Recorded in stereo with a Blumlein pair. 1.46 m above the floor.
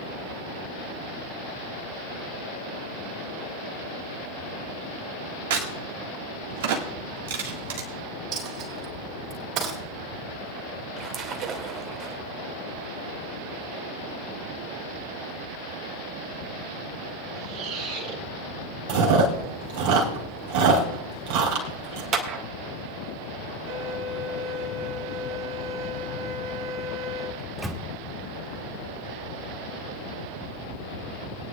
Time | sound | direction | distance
5.5 | a crack | 55° right | 1.9 m
8.3 | a dropped coin | 35° right | 3.5 m
11.0 | a splash | 30° right | 1.4 m
17.3 | a squeak | 45° right | 3 m
18.9 | chewing | 50° right | 3 m
22.1 | a clap | 30° right | 1.5 m
23.7 | a violin | 50° right | 4 m
27.4 | a microwave | 5° right | 1.1 m